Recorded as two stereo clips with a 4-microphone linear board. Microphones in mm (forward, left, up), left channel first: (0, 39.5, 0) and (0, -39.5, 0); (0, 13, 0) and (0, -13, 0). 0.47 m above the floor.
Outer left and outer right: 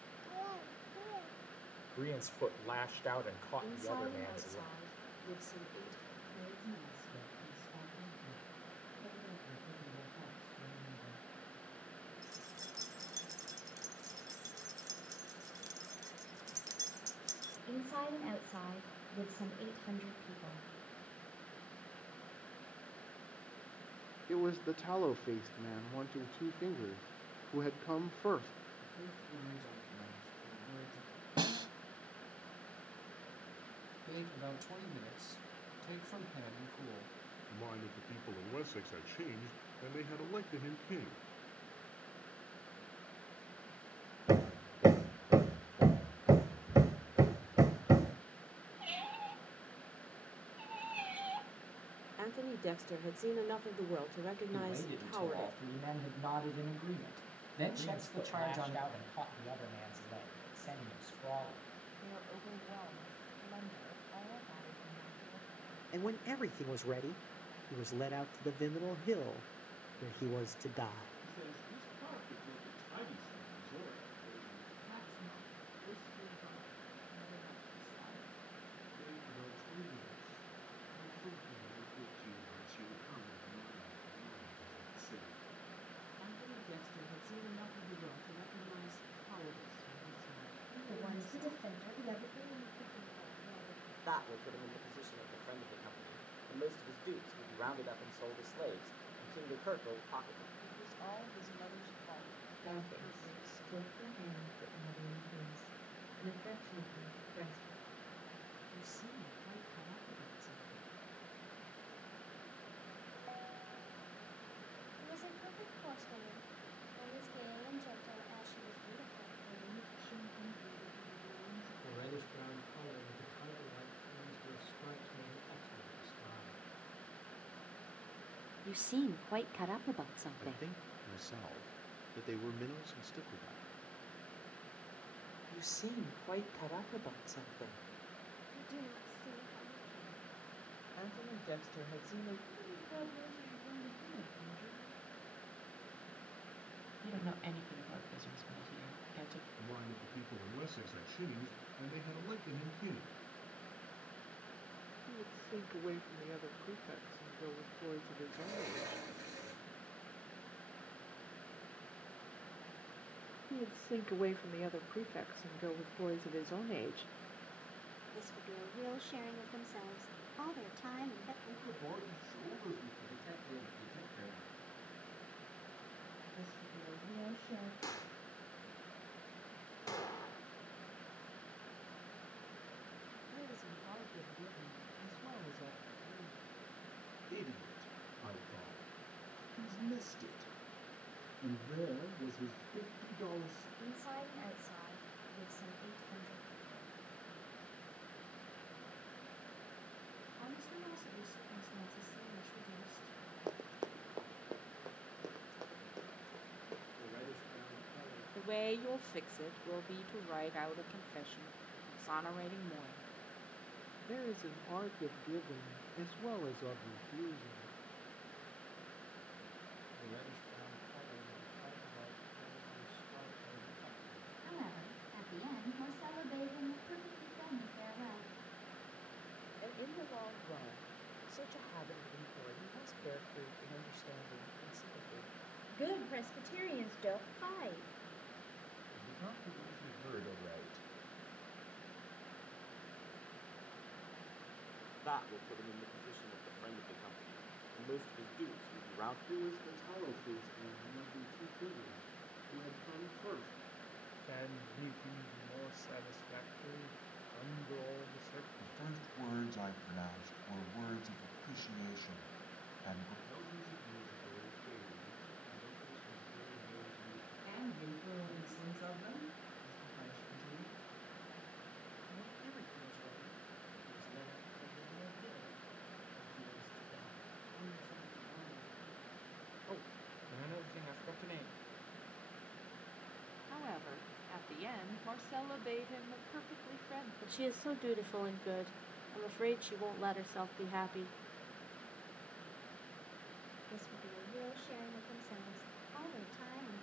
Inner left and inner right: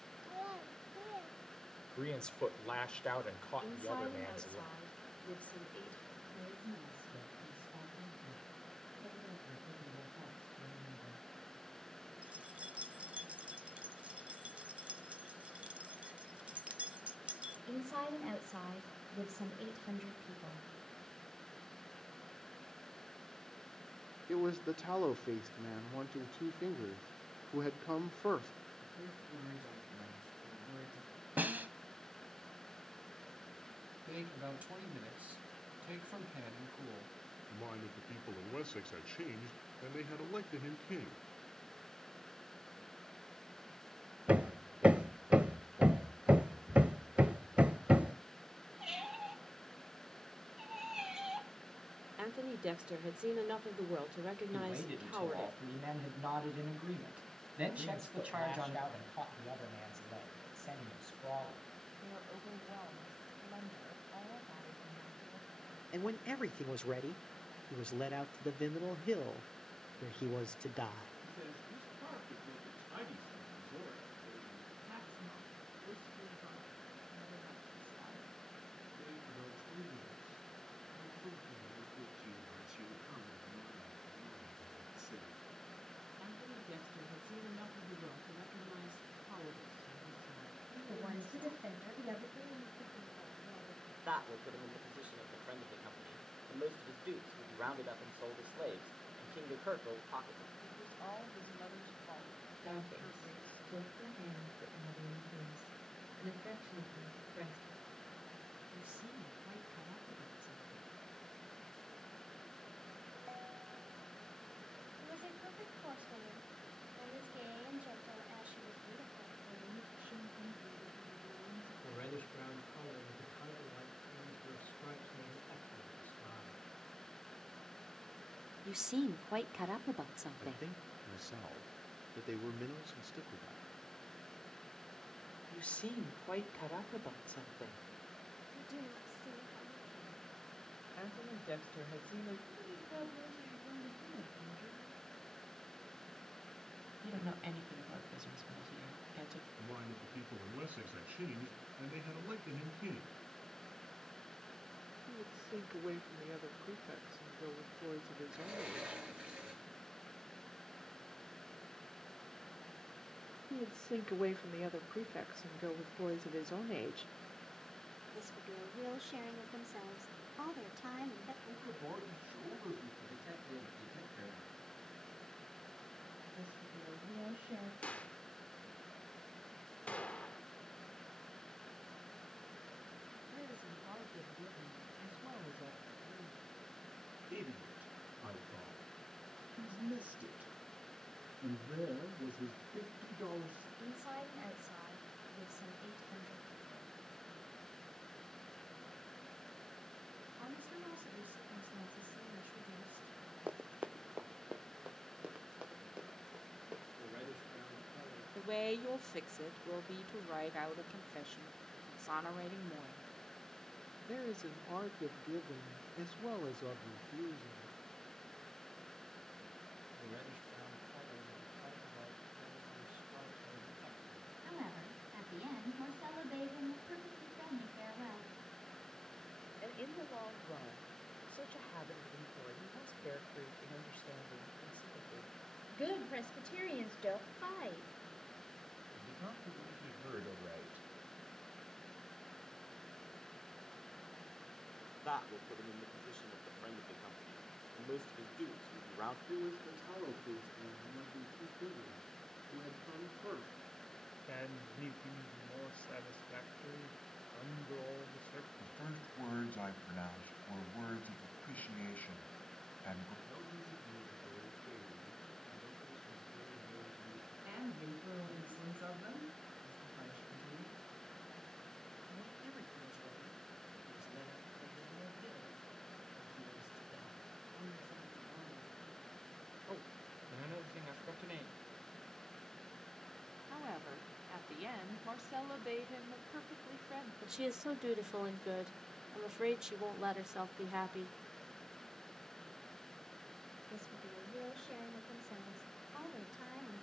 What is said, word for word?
Brienne's foot lashed out and caught Inside the other man's leg. With some eight Inside and outside lived some eight hundred people. It was the tallow-faced man wanting two fingers, who had come first. Bake about twenty minutes. Take from pan and cool. The mind of the people in Wessex had changed, and they had elected him king. Anthony Dexter had seen enough of the world to recognize the power. All three men had nodded in agreement. Then Brienne's checked the charge on out and caught the other man's leg, sending him sprawling. They are overwhelmed with splendor, all that is immaculate heaven. And when everything was ready, he was led out to the Viminal Hill, where he was to die. He says this park is like a tidy-some resort, but it was perhaps not the first thing done. Very much desired. Bake about twenty minutes. Take from pan and cook. Jean wants you to come at nine. Nine until six. Anthony Dexter had seen enough of the world to recognize cowardice in his heart. The one is the defender, the other believes the guilt relative. That will put him in the position of the friend of the company, and most of his dupes will be rounded up and sold as slaves, and King de Kerckhove will pocket the... It was all his mother's fault. Her Grace took the hand that Addie in his, and affectionately pressed it. You seem quite cut up about something. She was a perfect horsewoman, and as gay and gentle as she was beautiful. But when his chin indicated he was willing to... The reddish-brown color with the tiger-like angular stripes made an excellent disguise. You seem quite cut up about something. I think, myself, that they were minnows and stickleback. You seem quite cut up about something. I do not see how you can. Anthony Dexter had seen a... How many travelers are you going to have, Ginger? We don't know anything about business, my dear, answered... The mind of the people in Wessex had changed, and they had elected him king. He would slink away from the other prefects and go with boys of his own age. He would slink away from the other prefects and go with boys of his own age. This would be a real sharing of themselves, all their time and... Who could board his shoulders with the detective detector? This would be a real sharing... There is an art of living as well as of the dream. Idiot, I thought. He's missed it. And there was his fifty dollars... Inside and outside lived some eight hundred people. Are Mister Rossiter's circumstances so much reduced? The reddish-brown color... The way you'll fix it will be to write out a confession exonerating Moyne. There is an art of giving as well as of refusing. The reddish-brown color with the tiger-like angular stripes made an excellent. However, at the end, Marcella bade him a perfectly friendly farewell. And in the long run, such a habit of inquiry must bear fruit in understanding and sympathy. Good Presbyterians don't fight. He did not believe he heard aright. That will put him in the position of the friend of the company, and most of his dupes will be round. It was the tallow-faced man wanting two fingers, who had come first. Can anything be more satisfactory under all the circumstances? The first words I pronounced were words of appreciation and thousands of years ago, fairies and others whose very names you have heard. And the imperial insolence of them, as the French continue. And when everything was ready, he was led out to the Viminal Hill, where he was to die. On the fact of honor. Oh, and another thing I forgot to name. However, at the end, Marcella bade him a perfectly friend. But she is so dutiful and good. I'm afraid she won't let herself be happy. This would be a real sharing of themselves, all their time and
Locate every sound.
0.2 s a child speaking: 40° right (ahead or behind), 1.1 m
2.0 s a man speaking: 30° left (ahead or behind), 2.0 m
3.6 s a woman speaking: 55° left (ahead or behind), 2.0 m
6.1 s a woman speaking: 80° right, 9.5 m
12.2 s keys jangling: 50° right (ahead or behind), 1.1 m
17.7 s a woman speaking: 20° right (ahead or behind), 2 m
24.3 s a man speaking: 15° left (ahead or behind), 0.7 m
28.8 s a man speaking: 60° right (ahead or behind), 6.5 m
31.4 s a snare drum: 75° right (ahead or behind), 1.2 m
34.1 s a man speaking: 55° right (ahead or behind), 3.5 m
37.5 s a man speaking: 30° left (ahead or behind), 0.9 m
44.3 s hammering: 50° right (ahead or behind), 0.8 m
48.8 s a squeak: 15° right (ahead or behind), 1.4 m
52.2 s a woman speaking: 35° right (ahead or behind), 1.2 m
54.5 s a man speaking: 50° right (ahead or behind), 4 m
57.8 s a man speaking: 5° left (ahead or behind), 2.5 m
62.0 s a woman speaking: 20° right (ahead or behind), 3 m
65.9 s a man speaking: 30° left (ahead or behind), 0.8 m
71.2 s a man speaking: 75° right (ahead or behind), 6 m
74.9 s a woman speaking: 80° right, 4 m
79.0 s a man speaking: 35° right (ahead or behind), 4.5 m
82.2 s a man speaking: 15° right (ahead or behind), 4.5 m
86.2 s a woman speaking: 50° right (ahead or behind), 4 m
90.9 s a woman speaking: 65° right (ahead or behind), 4 m
92.3 s a woman speaking: 50° right (ahead or behind), 9 m
94.1 s a man speaking: 50° right (ahead or behind), 1.9 m
100.6 s a woman speaking: 60° left (ahead or behind), 3 m
102.6 s a woman speaking: 35° right (ahead or behind), 7.5 m
108.7 s a woman speaking: 50° right (ahead or behind), 4.5 m
113.2 s a ringtone: 25° right (ahead or behind), 4.5 m
115.0 s a woman speaking: 50° right (ahead or behind), 3 m
119.5 s a woman speaking: 70° right (ahead or behind), 6 m
121.8 s a man speaking: 60° left (ahead or behind), 3.5 m
128.7 s a woman speaking: 20° right (ahead or behind), 0.8 m
130.4 s a man speaking: 5° right (ahead or behind), 0.7 m
135.5 s a woman speaking: 45° left (ahead or behind), 1.9 m
138.5 s a woman speaking: 15° right (ahead or behind), 1.5 m
141.0 s a woman speaking: 50° left (ahead or behind), 1.9 m
142.5 s a woman speaking: 30° right (ahead or behind), 6 m
147.0 s a woman speaking: 15° right (ahead or behind), 2.5 m
149.6 s a man speaking: 65° right (ahead or behind), 4.5 m
155.1 s a woman speaking: 25° right (ahead or behind), 0.8 m
158.2 s a sliding door: 45° right (ahead or behind), 9 m
163.5 s a woman speaking: 20° left (ahead or behind), 0.8 m
168.1 s a woman speaking: 10° right (ahead or behind), 1.6 m
171.4 s a man speaking: 55° right (ahead or behind), 4 m
173.0 s a man speaking: 30° right (ahead or behind), 7 m
176.3 s a woman speaking: 65° right (ahead or behind), 3 m
177.8 s a gunshot: 45° left (ahead or behind), 0.7 m
183.3 s a man speaking: 50° right (ahead or behind), 3 m
187.3 s a man speaking: 50° right (ahead or behind), 4.5 m
193.8 s a woman speaking: 30° right (ahead or behind), 3 m
200.4 s a woman speaking: 75° right (ahead or behind), 5 m
203.5 s running footsteps: 60° right (ahead or behind), 0.9 m; by 206.9 s 45° right (ahead or behind), 5.5 m
207.0 s a man speaking: 40° right (ahead or behind), 7 m
208.3 s a woman speaking: 15° left (ahead or behind), 0.8 m
214.1 s a man speaking: 20° left (ahead or behind), 0.8 m
220.0 s a man speaking: 70° right (ahead or behind), 4 m
224.4 s a woman speaking: 50° right (ahead or behind), 4.5 m
229.6 s a woman speaking: 50° left (ahead or behind), 1.4 m
235.7 s a woman speaking: 25° left (ahead or behind), 1.7 m
239.0 s a man speaking: 55° right (ahead or behind), 2.5 m
245.1 s a man speaking: 25° left (ahead or behind), 1.4 m
249.3 s a man speaking: 40° right (ahead or behind), 5.5 m
254.2 s a woman speaking: 45° left (ahead or behind), 1.8 m
258.6 s a man speaking: 65° left (ahead or behind), 3 m
263.3 s a man speaking: 10° right (ahead or behind), 3 m
267.4 s a woman speaking: 65° right (ahead or behind), 6 m
272.1 s a man speaking: 20° right (ahead or behind), 6 m
277.5 s a man speaking: 75° right (ahead or behind), 4 m
279.7 s a man speaking: 30° right (ahead or behind), 1.8 m
283.5 s a woman speaking: 15° right (ahead or behind), 1.0 m
287.2 s a woman speaking: 20° right (ahead or behind), 1.0 m
293.7 s a woman speaking: 5° right (ahead or behind), 2.0 m